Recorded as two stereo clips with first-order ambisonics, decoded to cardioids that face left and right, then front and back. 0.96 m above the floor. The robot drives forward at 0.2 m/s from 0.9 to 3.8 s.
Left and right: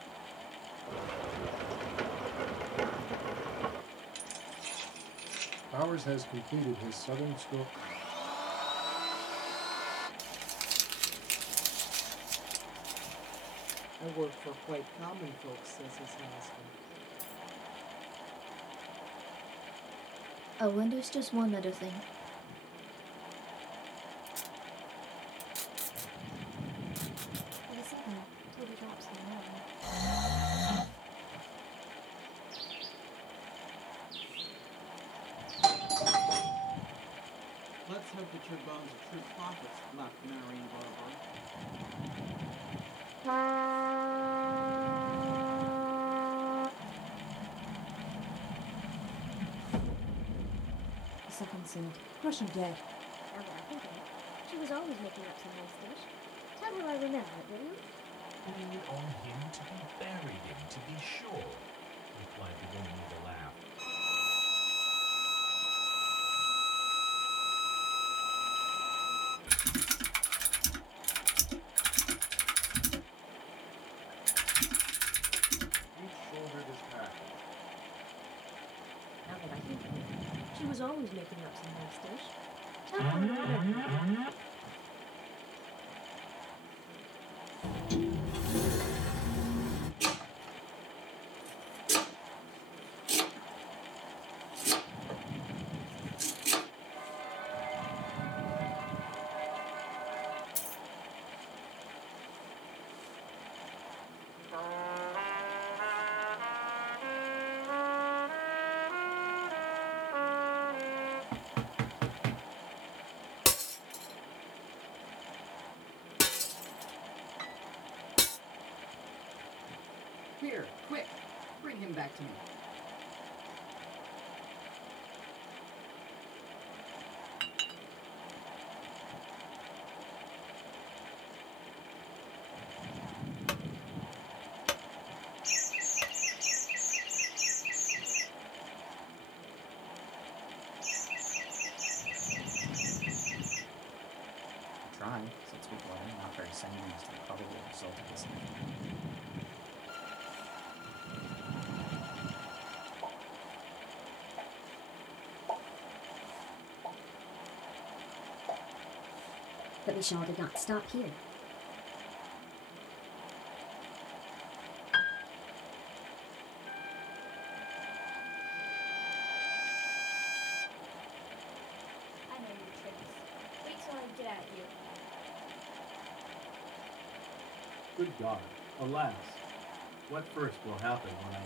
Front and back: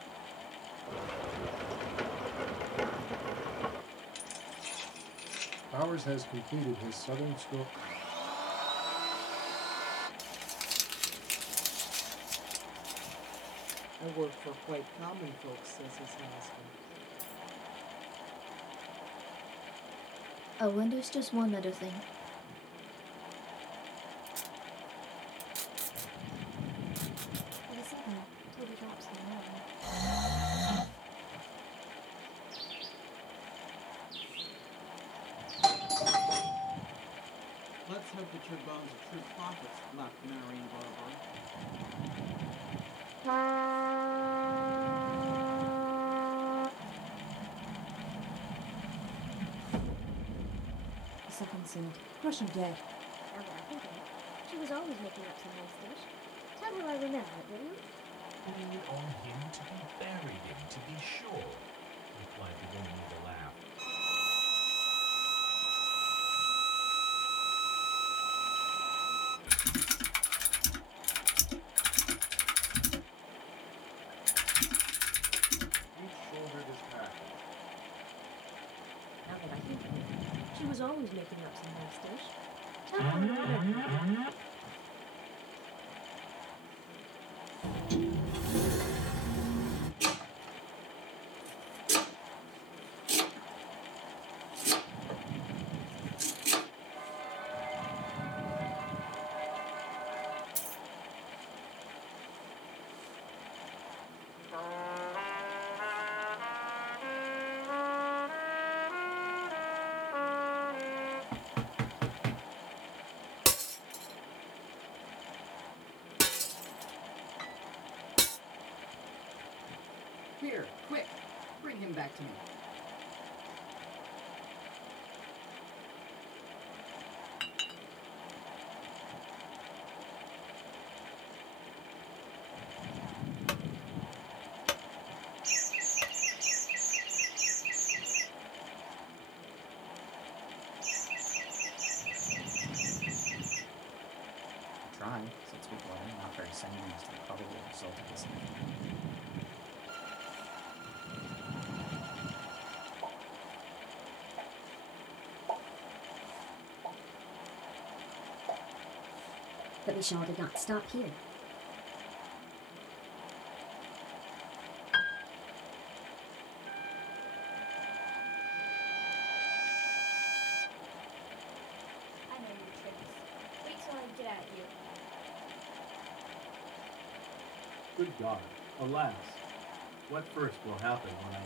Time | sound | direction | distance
4.2 | keys jangling | 65° right | 0.7 m
5.7 | a man speaking | 120° right | 0.9 m
7.7 | a blender | 170° left | 1.5 m
10.2 | crumpling | 85° right | 0.7 m
14.0 | a woman speaking | 175° right | 0.9 m
17.2 | a dropped coin | 35° left | 1.0 m
20.6 | a woman speaking | 70° right | 0.5 m
24.3 | tape being pulled | 165° right | 0.7 m
27.7 | a woman speaking | 115° right | 1.1 m
29.8 | snoring | 100° left | 0.9 m
32.5 | a bird | 125° right | 0.9 m
35.6 | a doorbell | 110° right | 1.0 m
37.9 | a woman speaking | 20° right | 0.9 m
43.2 | a trumpet | 155° right | 0.7 m
46.8 | an explosion | 140° left | 1.1 m
51.3 | a woman speaking | 145° left | 0.7 m
53.3 | a woman speaking | 100° left | 0.5 m
58.4 | a man speaking | 160° right | 1.4 m
63.8 | a violin | 160° right | 1.3 m
69.5 | typing on a keyboard | 35° right | 0.7 m
75.9 | a man speaking | 155° left | 1.5 m
79.3 | a woman speaking | 165° right | 0.7 m
83.0 | an alarm | 150° right | 1.3 m
87.6 | a sliding door | 140° left | 1.0 m
90.0 | chopping | 150° right | 1.5 m
96.9 | a bell | 115° right | 0.7 m
100.5 | a dropped coin | 150° left | 0.9 m
104.5 | a trumpet | 80° right | 0.9 m
111.3 | knocking | 115° right | 0.5 m
113.5 | breaking glass | 145° left | 0.9 m
117.4 | a piano | 65° right | 1.0 m
120.4 | a man speaking | 140° right | 1.5 m
127.4 | a clink | 70° right | 1.0 m
133.5 | a clunk | 40° left | 0.6 m
135.4 | laughter | 170° left | 1.3 m
140.8 | laughter | 175° right | 1.5 m
144.8 | a man speaking | 120° right | 0.7 m
149.9 | a violin | 175° left | 1.2 m
153.0 | a pop | 170° left | 1.3 m
159.9 | a woman speaking | 120° left | 0.7 m
164.9 | a piano | 45° left | 1.0 m
166.7 | a trumpet | 165° left | 1.3 m
172.3 | a woman speaking | 160° left | 1.4 m
178.0 | a man speaking | 160° right | 1.2 m